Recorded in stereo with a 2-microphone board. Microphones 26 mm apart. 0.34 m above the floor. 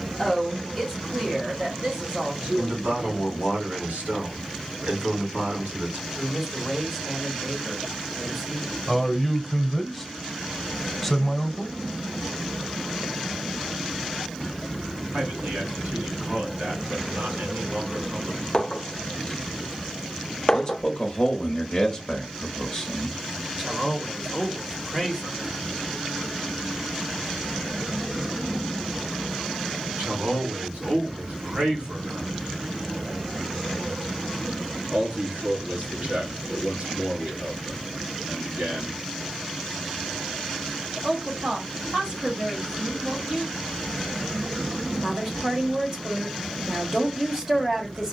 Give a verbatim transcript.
Oh, it's clear that this is all Julie. From the bottom were water and stone. And from the bottom to the top. We missed the way Stanley Baker. Are you convinced? Said my uncle. Privately, I suppose you call it that, but not any longer public. Let's poke a hole in your gas bag, proposed Sam. Shall always, always pray for that. Shall always, always pray for her. All too short was the check, but once more we helped her. And again. Oh, Papa, ask her very soon, won't you? Father's parting words were, now don't you stir out of this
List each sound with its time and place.
0.2 s a woman speaking: 5° right (ahead or behind), 1.2 m; by 3.5 s 60° right (ahead or behind), 2 m
2.5 s a man speaking: 70° right (ahead or behind), 4 m
6.1 s a man speaking: 10° right (ahead or behind), 1.6 m
8.9 s a man speaking: centre (ahead or behind), 1.1 m
15.1 s a man speaking: 65° right (ahead or behind), 3 m
18.5 s a clink: 20° left (ahead or behind), 0.5 m
20.5 s a man speaking: 10° left (ahead or behind), 1.2 m
23.6 s a man speaking: 15° right (ahead or behind), 1.0 m
30.0 s a man speaking: 60° right (ahead or behind), 3 m
34.9 s a man speaking: 70° right (ahead or behind), 3.5 m
41.0 s a woman speaking: 40° right (ahead or behind), 1.8 m
45.0 s a woman speaking: 25° right (ahead or behind), 1.3 m